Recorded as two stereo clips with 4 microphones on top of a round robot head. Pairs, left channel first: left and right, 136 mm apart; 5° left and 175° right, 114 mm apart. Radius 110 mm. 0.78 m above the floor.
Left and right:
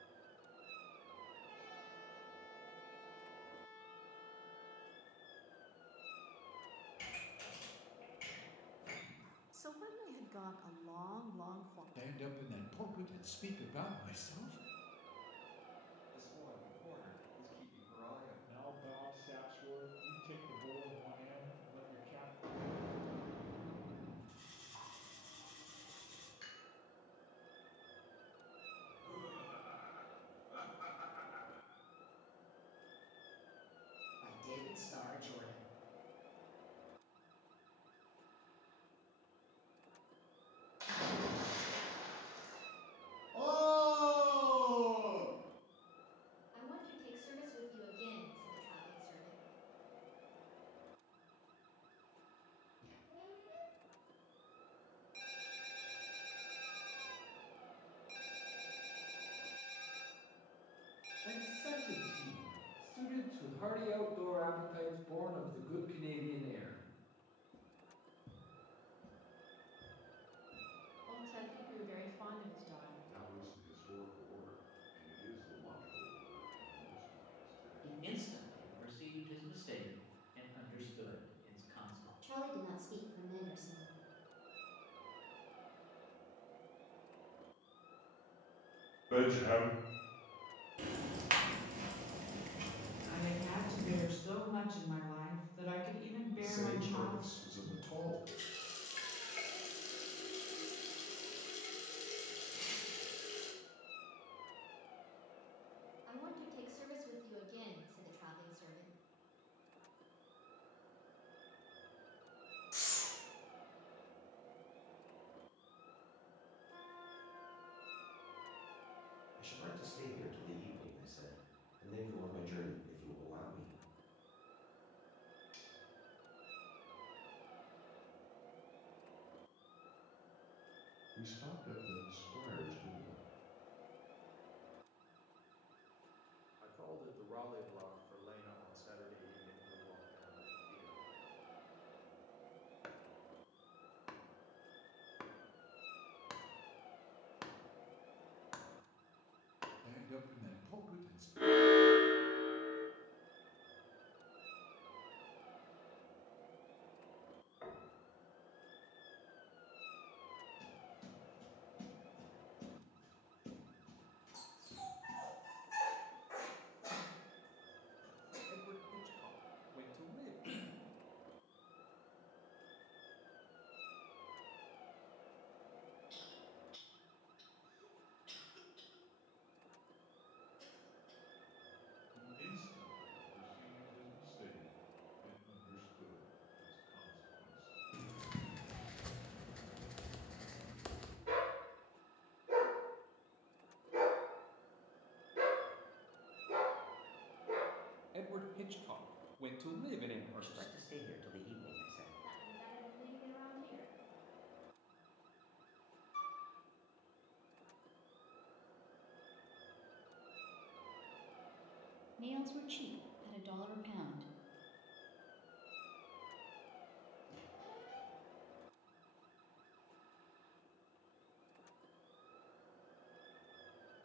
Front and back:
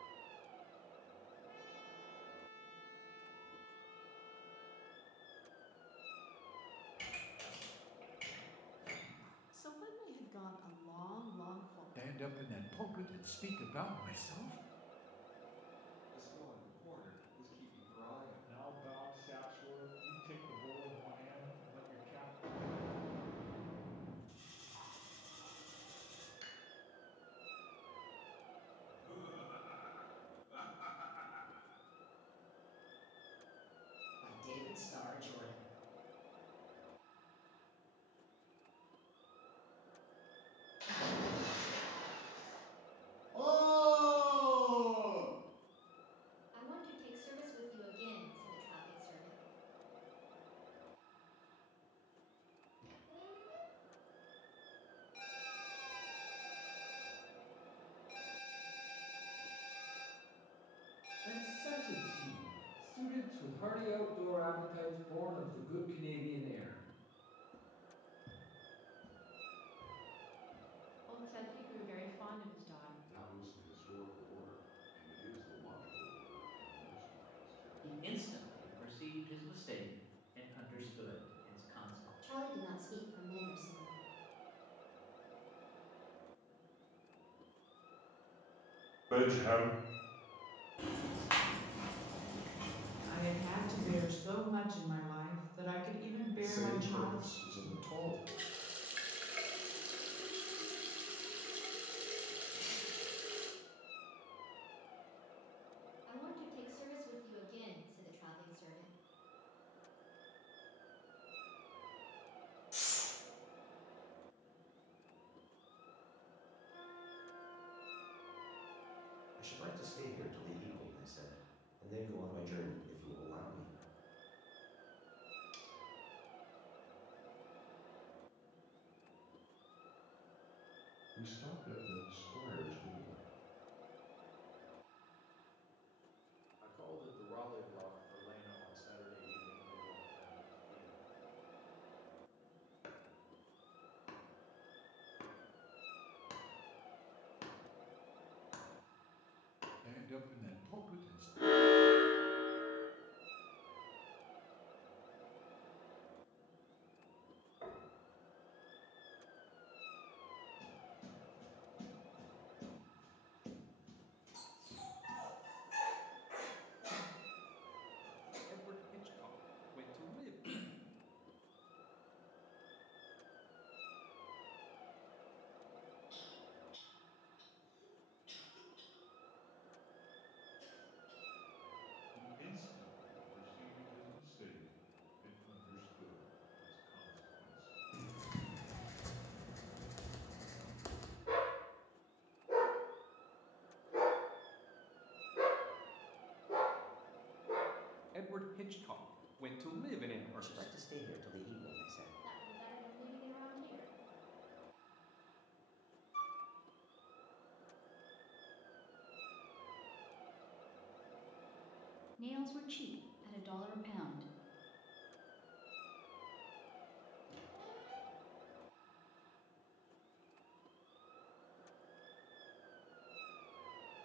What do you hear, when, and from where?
1.5 s a trumpet: 75° left, 1.5 m
7.0 s a pop: 90° left, 1.9 m
9.5 s a woman speaking: 30° right, 0.5 m
11.9 s a man speaking: 80° left, 0.7 m
16.1 s a woman speaking: 20° right, 1.5 m
18.5 s a man speaking: 105° right, 0.5 m
22.4 s an explosion: 55° right, 1.2 m
24.3 s cutlery clinking: 40° left, 2 m
26.4 s dishes clattering: 150° left, 1.3 m
28.8 s laughter: 25° left, 2 m
34.2 s a man speaking: 20° left, 1.9 m
40.8 s a splash: 20° right, 0.8 m
43.3 s a shout: 140° right, 0.8 m
46.5 s a woman speaking: 155° left, 1.3 m
52.8 s a squeak: 150° right, 0.5 m
55.1 s a ringtone: 80° right, 0.9 m
61.2 s a man speaking: 15° left, 1.9 m
67.5 s footsteps: 130° left, 0.9 m; by 70.6 s 35° right, 1.4 m
71.1 s a woman speaking: 55° right, 0.9 m
73.0 s a man speaking: 10° right, 1.4 m
77.8 s a man speaking: 75° left, 1.9 m
82.2 s a woman speaking: 90° right, 0.8 m
89.1 s hammering: 120° left, 1.1 m
90.8 s ticking: 65° right, 0.6 m
93.0 s a woman speaking: 135° left, 1.5 m
96.4 s a man speaking: 125° left, 1.0 m
98.3 s a running tap: 110° left, 0.6 m
102.5 s a rattle: 5° left, 0.5 m
106.1 s a woman speaking: 30° right, 1.2 m
112.7 s breathing: 25° left, 1.3 m
116.7 s a trumpet: 25° right, 1.1 m
119.4 s a man speaking: 135° left, 1.6 m
125.5 s cutlery clinking: 170° left, 0.7 m
131.2 s a man speaking: 25° right, 1.4 m
136.6 s a man speaking: 25° right, 1.1 m
142.8 s chopping: straight ahead, 0.6 m
149.8 s a man speaking: 120° right, 0.6 m
151.4 s an alarm: 15° right, 1.1 m
157.6 s knocking: 175° left, 1.1 m
160.6 s footsteps: straight ahead, 1.6 m; by 165.2 s 140° left, 1.5 m
164.3 s a dog barking: 25° left, 1.2 m
168.5 s a man speaking: 100° right, 0.6 m
170.4 s throat clearing: 50° left, 0.6 m
176.1 s a cough: straight ahead, 1.7 m
182.1 s a man speaking: 60° left, 1.4 m
187.9 s writing: 15° left, 0.6 m
191.3 s a dog barking: 60° right, 1.0 m
198.1 s a man speaking: 95° right, 0.5 m
200.4 s a man speaking: 160° right, 0.5 m
202.2 s a woman speaking: 155° left, 0.9 m
206.1 s a flute: 45° left, 0.6 m
212.2 s a woman speaking: 75° right, 0.6 m
217.3 s a squeak: 150° left, 0.8 m